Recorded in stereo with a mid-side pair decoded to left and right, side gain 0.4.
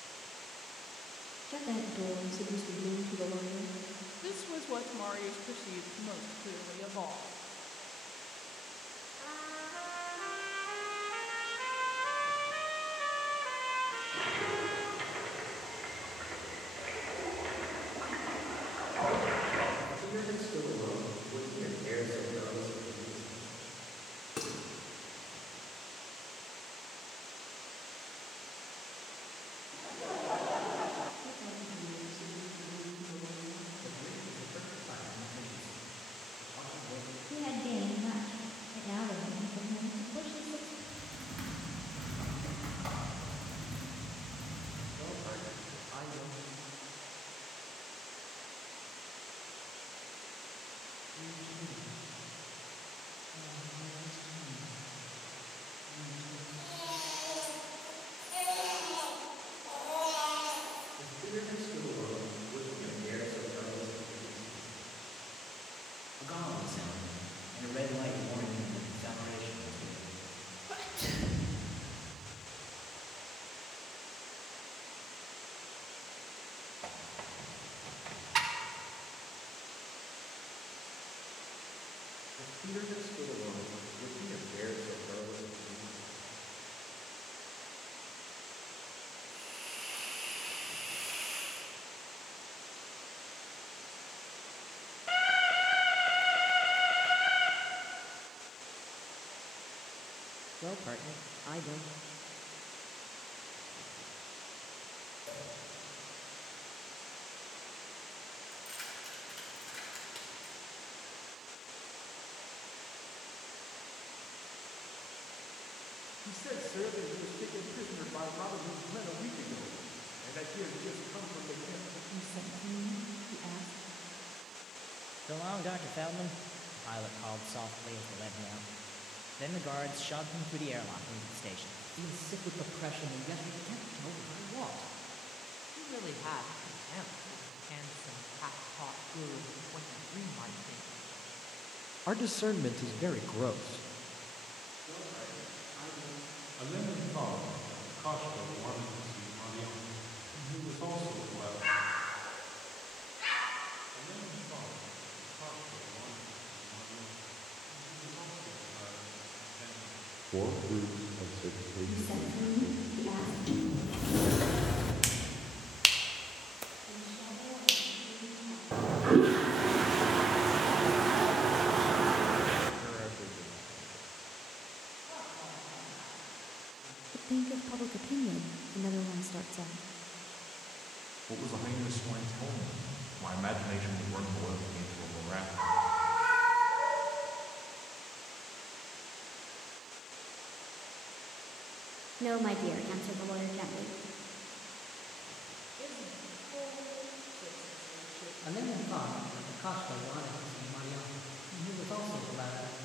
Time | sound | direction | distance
1.5 | a woman speaking | 20° left | 1.5 m
4.2 | a woman speaking | 60° left | 0.7 m
9.2 | a trumpet | 15° right | 1.1 m
13.9 | a toilet flushing | 40° right | 2.5 m
19.8 | a man speaking | 45° right | 4 m
24.4 | dishes clattering | 40° left | 2.5 m
29.7 | laughter | 10° left | 0.7 m
31.2 | a woman speaking | 55° right | 3 m
33.8 | a man speaking | 60° left | 2 m
37.3 | a woman speaking | 25° left | 1.4 m
40.8 | typing on a keyboard | 50° right | 3.5 m
45.0 | a woman speaking | 70° right | 1.8 m
51.1 | a woman speaking | 40° left | 2.5 m
56.5 | a baby crying | 35° left | 3.5 m
61.0 | a man speaking | 50° right | 4 m
66.2 | a man speaking | 35° left | 3 m
70.7 | a sneeze | 10° right | 1.8 m
76.8 | a squeak | 65° right | 0.8 m
82.4 | a man speaking | 40° left | 1.9 m
89.3 | a hiss | 20° right | 1.8 m
95.1 | a scream | 25° left | 1.0 m
100.6 | a woman speaking | straight ahead | 0.5 m
105.3 | a pop | 60° left | 1.9 m
108.5 | keys jangling | 10° left | 3.5 m
116.2 | a man speaking | 50° left | 1.7 m
122.1 | a woman speaking | 65° right | 1.1 m
125.3 | a man speaking | straight ahead | 0.8 m
131.8 | a man speaking | 70° right | 0.7 m
135.8 | a woman speaking | 65° left | 0.8 m
142.1 | a man speaking | 30° left | 0.6 m
144.9 | a woman speaking | 50° right | 3.5 m
146.6 | a man speaking | 30° right | 2.5 m
151.6 | an explosion | 60° left | 2.5 m
153.9 | a man speaking | 60° right | 1.8 m
160.3 | a man speaking | 50° right | 0.8 m
161.9 | a woman speaking | 65° left | 2.5 m
163.2 | a sliding door | 30° left | 0.8 m
165.0 | a finger snap | 15° right | 0.9 m
166.9 | a woman speaking | 60° right | 3 m
168.7 | a toilet flushing | 45° right | 0.5 m
172.8 | a man speaking | 5° right | 0.7 m
175.0 | a woman speaking | 30° left | 2.5 m
177.1 | a woman speaking | 25° left | 0.6 m
181.3 | a man speaking | 35° right | 1.8 m
185.6 | a scream | 35° right | 3.5 m
192.2 | a woman speaking | 60° right | 0.8 m
195.8 | a woman speaking | 30° right | 1.9 m
198.4 | a man speaking | 55° left | 1.3 m